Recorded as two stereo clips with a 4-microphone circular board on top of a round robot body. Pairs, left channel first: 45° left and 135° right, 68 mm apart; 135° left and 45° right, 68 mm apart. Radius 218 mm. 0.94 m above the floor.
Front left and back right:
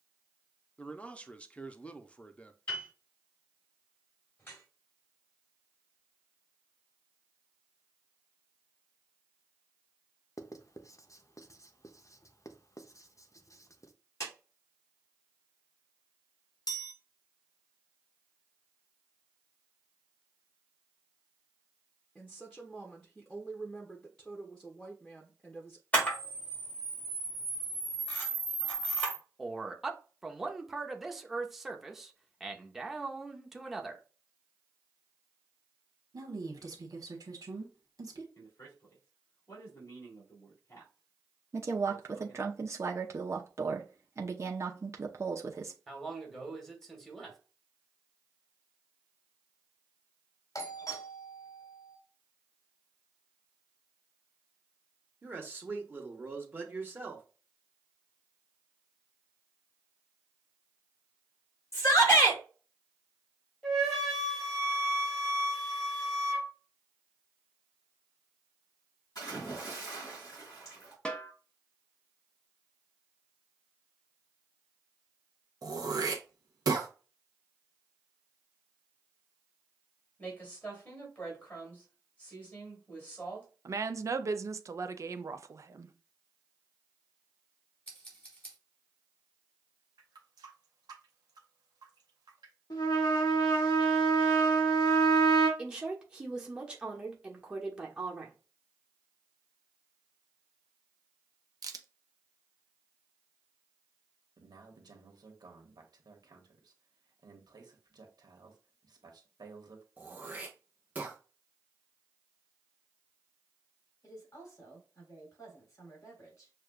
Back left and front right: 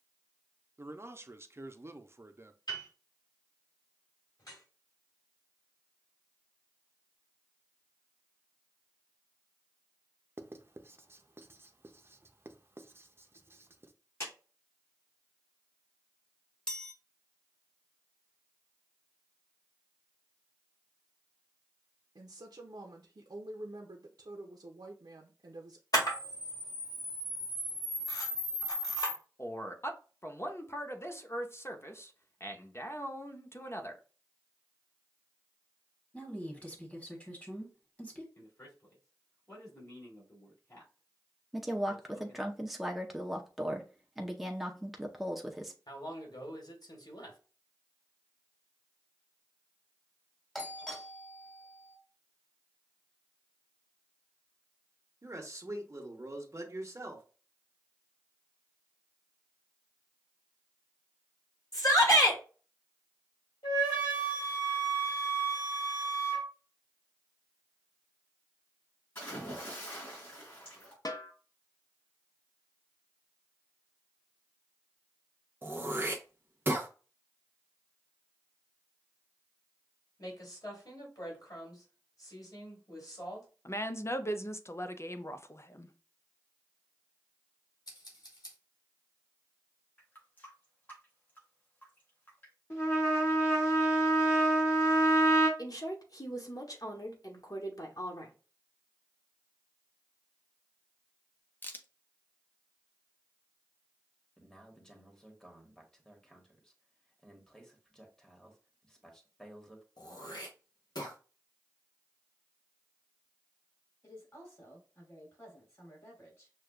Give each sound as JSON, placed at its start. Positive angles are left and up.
{"t": 0.8, "sound": "a man speaking", "azimuth_deg": -15, "distance_m": 0.8}
{"t": 2.7, "sound": "a piano", "azimuth_deg": 110, "distance_m": 2.5}
{"t": 4.4, "sound": "dripping", "azimuth_deg": 105, "distance_m": 3.0}
{"t": 10.4, "sound": "writing", "azimuth_deg": 10, "distance_m": 0.6}
{"t": 14.2, "sound": "a clap", "azimuth_deg": 85, "distance_m": 2.5}
{"t": 16.7, "sound": "a chime", "azimuth_deg": 60, "distance_m": 0.9}
{"t": 22.1, "sound": "a woman speaking", "azimuth_deg": -35, "distance_m": 0.7}
{"t": 25.9, "sound": "a camera shutter", "azimuth_deg": 115, "distance_m": 2.0}
{"t": 29.4, "sound": "a man speaking", "azimuth_deg": 140, "distance_m": 1.0}
{"t": 36.1, "sound": "a woman speaking", "azimuth_deg": -150, "distance_m": 1.4}
{"t": 38.4, "sound": "a man speaking", "azimuth_deg": 95, "distance_m": 2.0}
{"t": 41.5, "sound": "a woman speaking", "azimuth_deg": -130, "distance_m": 0.9}
{"t": 45.9, "sound": "a man speaking", "azimuth_deg": 130, "distance_m": 1.7}
{"t": 50.5, "sound": "a doorbell", "azimuth_deg": 50, "distance_m": 1.3}
{"t": 55.2, "sound": "a man speaking", "azimuth_deg": -80, "distance_m": 1.3}
{"t": 61.7, "sound": "a shout", "azimuth_deg": 95, "distance_m": 3.0}
{"t": 63.6, "sound": "a flute", "azimuth_deg": 120, "distance_m": 1.9}
{"t": 69.2, "sound": "a splash", "azimuth_deg": 85, "distance_m": 2.5}
{"t": 71.0, "sound": "a snare drum", "azimuth_deg": 120, "distance_m": 0.9}
{"t": 75.6, "sound": "throat clearing", "azimuth_deg": -105, "distance_m": 0.7}
{"t": 80.2, "sound": "a woman speaking", "azimuth_deg": 110, "distance_m": 2.5}
{"t": 83.7, "sound": "a woman speaking", "azimuth_deg": -175, "distance_m": 0.6}
{"t": 87.9, "sound": "scissors", "azimuth_deg": 115, "distance_m": 2.0}
{"t": 90.0, "sound": "a running tap", "azimuth_deg": -160, "distance_m": 0.7}
{"t": 92.7, "sound": "a trumpet", "azimuth_deg": 75, "distance_m": 1.0}
{"t": 95.6, "sound": "a woman speaking", "azimuth_deg": 150, "distance_m": 1.2}
{"t": 101.6, "sound": "a crack", "azimuth_deg": -160, "distance_m": 0.7}
{"t": 104.4, "sound": "a man speaking", "azimuth_deg": -140, "distance_m": 1.3}
{"t": 110.0, "sound": "throat clearing", "azimuth_deg": 160, "distance_m": 0.8}
{"t": 114.0, "sound": "a woman speaking", "azimuth_deg": 90, "distance_m": 3.0}